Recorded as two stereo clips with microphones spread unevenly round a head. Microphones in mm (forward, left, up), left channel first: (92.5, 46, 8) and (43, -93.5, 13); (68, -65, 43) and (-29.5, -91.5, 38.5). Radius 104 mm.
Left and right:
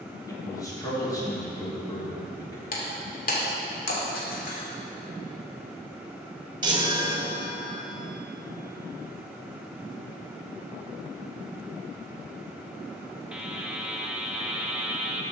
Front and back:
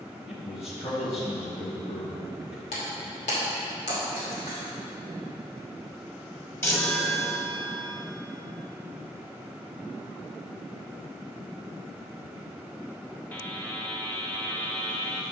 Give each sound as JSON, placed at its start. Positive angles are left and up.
{"t": 0.3, "sound": "a man speaking", "azimuth_deg": 5, "distance_m": 3.5}
{"t": 2.7, "sound": "breaking glass", "azimuth_deg": 50, "distance_m": 2.5}
{"t": 6.6, "sound": "a chime", "azimuth_deg": -50, "distance_m": 1.7}
{"t": 13.3, "sound": "a buzzer", "azimuth_deg": -35, "distance_m": 0.9}